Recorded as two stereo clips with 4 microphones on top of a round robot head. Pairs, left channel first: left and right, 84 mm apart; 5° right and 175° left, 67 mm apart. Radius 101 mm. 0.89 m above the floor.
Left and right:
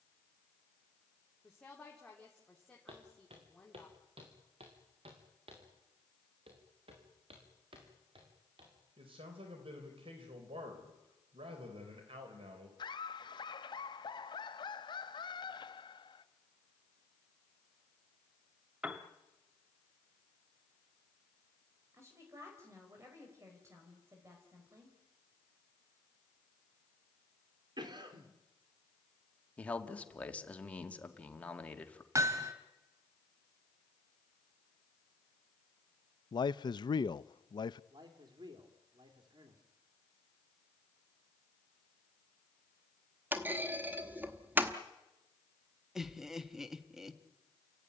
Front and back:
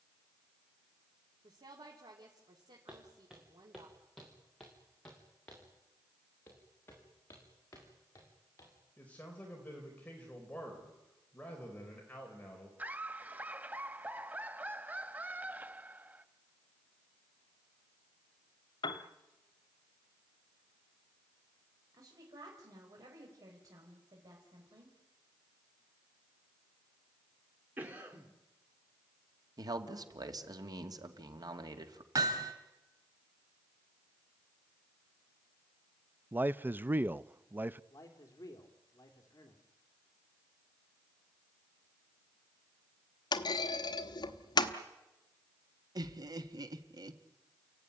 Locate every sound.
1.4 s a woman speaking: 170° left, 3 m
2.9 s footsteps: 105° right, 5.5 m; by 8.7 s 60° right, 7.5 m
9.0 s a man speaking: 80° right, 4 m
12.8 s laughter: 110° left, 1.8 m
18.8 s a piano: 15° right, 1.5 m
21.9 s a woman speaking: 145° right, 5 m
27.8 s a cough: 120° right, 3.5 m
29.6 s a man speaking: 165° left, 2.5 m
32.1 s hammering: 140° right, 2 m
36.3 s a man speaking: 115° left, 0.6 m
37.9 s a man speaking: 50° right, 2.5 m
43.3 s a clunk: 20° right, 1.1 m
46.0 s laughter: 175° right, 2 m